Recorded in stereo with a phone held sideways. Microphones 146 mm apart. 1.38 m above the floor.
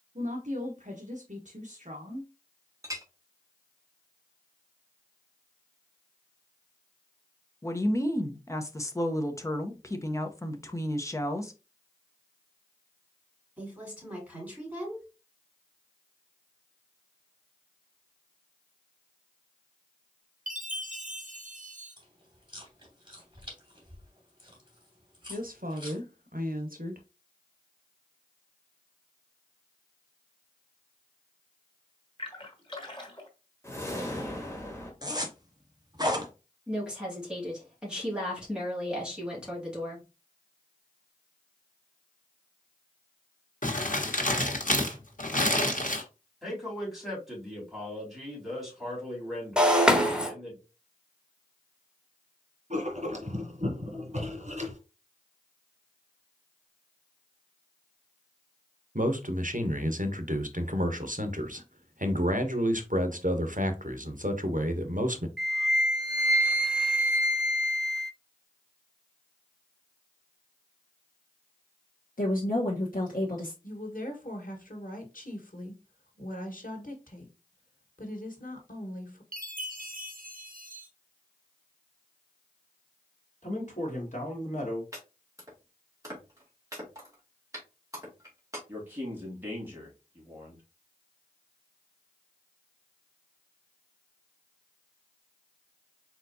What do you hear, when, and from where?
0.1 s a woman speaking: 55° right (ahead or behind), 0.9 m
2.8 s a clink: 20° right (ahead or behind), 0.8 m
7.6 s a woman speaking: 20° left (ahead or behind), 0.9 m
13.6 s a woman speaking: 10° right (ahead or behind), 4 m
20.5 s a chime: 60° right (ahead or behind), 0.5 m
22.0 s chewing: 35° right (ahead or behind), 3 m
25.3 s a woman speaking: 80° right, 0.9 m
32.2 s a splash: 35° left (ahead or behind), 1.4 m
33.6 s a whoosh: 20° left (ahead or behind), 1.4 m
35.0 s a zipper: 30° right (ahead or behind), 1.0 m
36.7 s a woman speaking: 5° right (ahead or behind), 2 m
43.6 s crumpling: 65° left (ahead or behind), 1.2 m
46.4 s a man speaking: 5° right (ahead or behind), 3.5 m
49.6 s breaking glass: 5° right (ahead or behind), 1.1 m
52.7 s writing: 50° right (ahead or behind), 1.8 m
59.0 s a man speaking: 65° right (ahead or behind), 0.8 m
65.4 s a flute: 5° right (ahead or behind), 0.7 m
72.2 s a woman speaking: 75° left (ahead or behind), 1.1 m
73.6 s a woman speaking: 70° left (ahead or behind), 1.5 m
79.3 s a chime: 80° right, 0.9 m
83.4 s a man speaking: 55° left (ahead or behind), 2.5 m
84.9 s chopping: 20° right (ahead or behind), 2.5 m
88.7 s a man speaking: 15° right (ahead or behind), 2.5 m